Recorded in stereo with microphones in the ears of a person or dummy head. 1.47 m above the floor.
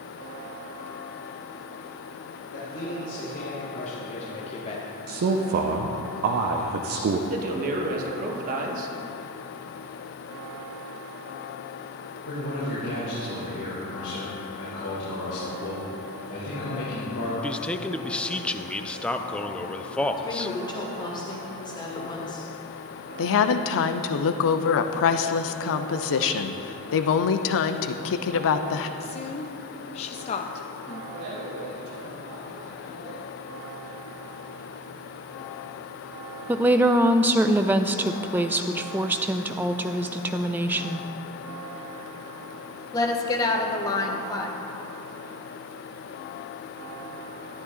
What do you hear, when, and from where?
2.5 s a man speaking: 50° left (ahead or behind), 2.5 m; by 4.9 s 25° left (ahead or behind), 0.9 m
5.1 s a man speaking: 50° right (ahead or behind), 0.6 m
7.3 s a man speaking: 45° right (ahead or behind), 1.7 m
12.2 s a man speaking: 65° left (ahead or behind), 3.5 m
17.4 s a man speaking: 5° left (ahead or behind), 0.6 m
20.2 s a woman speaking: 25° left (ahead or behind), 1.6 m
23.2 s a woman speaking: 60° left (ahead or behind), 0.7 m
29.0 s a woman speaking: 35° left (ahead or behind), 1.0 m
31.1 s a man speaking: 80° right, 2.5 m
36.5 s a woman speaking: 10° right (ahead or behind), 0.6 m
42.9 s a woman speaking: 20° left (ahead or behind), 1.2 m